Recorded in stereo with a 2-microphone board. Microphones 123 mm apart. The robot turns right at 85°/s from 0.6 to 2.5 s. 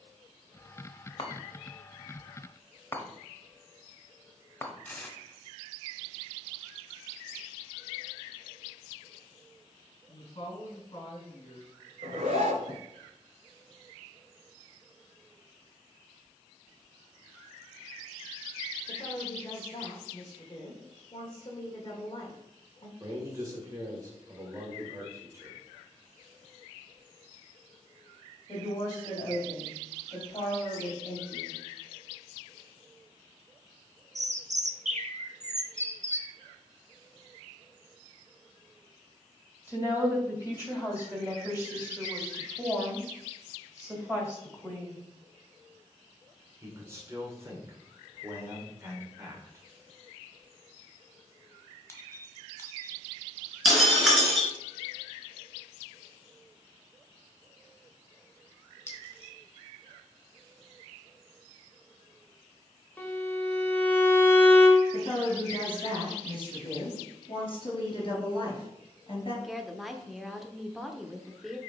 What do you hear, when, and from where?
1.2 s a chime: 45° left (ahead or behind), 1.1 m; by 4.7 s 20° left (ahead or behind), 1.1 m
4.8 s tearing paper: 10° left (ahead or behind), 1.9 m
10.1 s a woman speaking: 40° left (ahead or behind), 3.5 m
12.0 s a zipper: 75° right (ahead or behind), 1.0 m
18.9 s a woman speaking: 35° left (ahead or behind), 1.3 m
23.0 s a man speaking: 25° right (ahead or behind), 1.6 m
28.5 s a woman speaking: 35° left (ahead or behind), 2 m
34.1 s a bird: 70° right (ahead or behind), 0.6 m
39.7 s a woman speaking: 15° right (ahead or behind), 2.0 m
46.6 s a man speaking: 20° right (ahead or behind), 1.7 m
51.9 s a squeak: 25° left (ahead or behind), 1.3 m
53.6 s breaking glass: centre (ahead or behind), 2.5 m
58.9 s a clink: 20° left (ahead or behind), 1.5 m
63.0 s a violin: 15° left (ahead or behind), 1.2 m
64.9 s a woman speaking: 40° left (ahead or behind), 3.5 m
69.4 s a woman speaking: centre (ahead or behind), 0.8 m